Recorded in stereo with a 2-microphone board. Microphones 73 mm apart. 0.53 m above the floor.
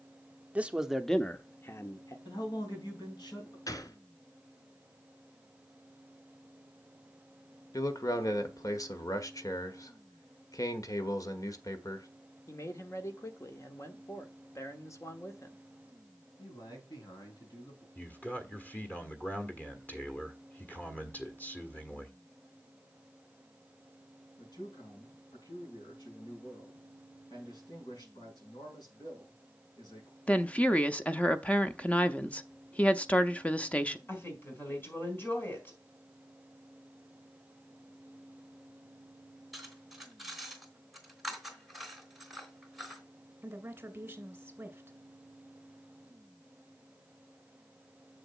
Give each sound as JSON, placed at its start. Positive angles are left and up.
{"t": 0.6, "sound": "a man speaking", "side_deg": -20, "distance_m": 0.8}
{"t": 2.2, "sound": "a man speaking", "side_deg": 80, "distance_m": 4.5}
{"t": 3.7, "sound": "a gunshot", "side_deg": 55, "distance_m": 1.2}
{"t": 7.7, "sound": "a man speaking", "side_deg": 55, "distance_m": 1.4}
{"t": 12.5, "sound": "a man speaking", "side_deg": 45, "distance_m": 1.4}
{"t": 16.4, "sound": "a man speaking", "side_deg": 70, "distance_m": 4.0}
{"t": 17.9, "sound": "a man speaking", "side_deg": 25, "distance_m": 1.6}
{"t": 24.4, "sound": "a man speaking", "side_deg": 75, "distance_m": 6.0}
{"t": 30.3, "sound": "a woman speaking", "side_deg": 20, "distance_m": 0.6}
{"t": 34.1, "sound": "a woman speaking", "side_deg": 30, "distance_m": 4.5}
{"t": 39.5, "sound": "cutlery clinking", "side_deg": 0, "distance_m": 3.0}
{"t": 43.4, "sound": "a woman speaking", "side_deg": -25, "distance_m": 2.5}